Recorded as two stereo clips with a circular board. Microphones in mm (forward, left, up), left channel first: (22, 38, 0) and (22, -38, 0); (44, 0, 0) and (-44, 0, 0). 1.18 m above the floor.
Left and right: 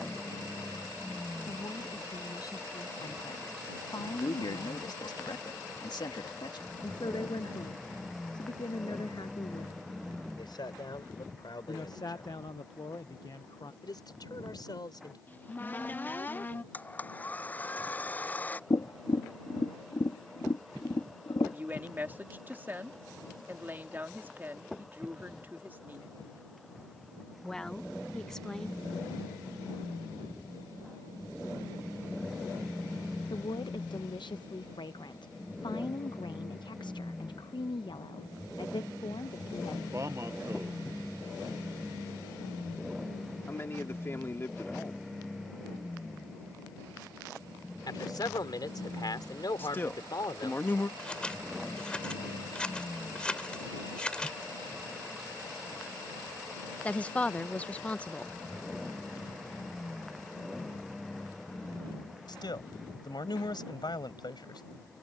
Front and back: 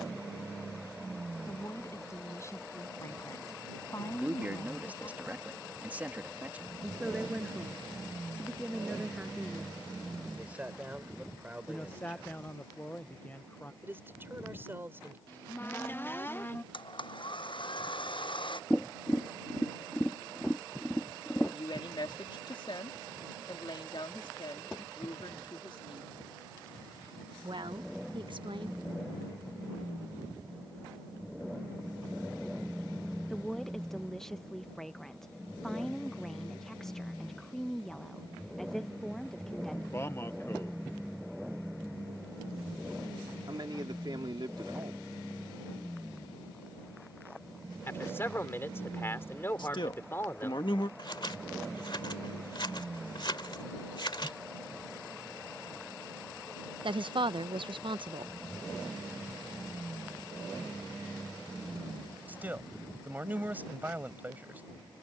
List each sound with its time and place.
1.5 s a woman speaking: 55° left
4.1 s a man speaking: 110° left
6.8 s a woman speaking: 100° left
10.4 s a man speaking: 105° left
11.7 s a man speaking: 65° left
13.8 s a man speaking: 115° left
15.3 s a cupboard door: 45° left
16.7 s a blender: 20° left
18.7 s tapping: 75° left
21.4 s a woman speaking: 25° right
27.4 s a woman speaking: 170° left
33.3 s a woman speaking: 85° left
39.9 s a man speaking: 55° right
43.5 s a man speaking: 150° left
47.9 s a man speaking: 60° left
49.6 s a man speaking: 30° left
51.0 s scissors: 15° left
56.8 s a woman speaking: 160° left
62.3 s a man speaking: 110° left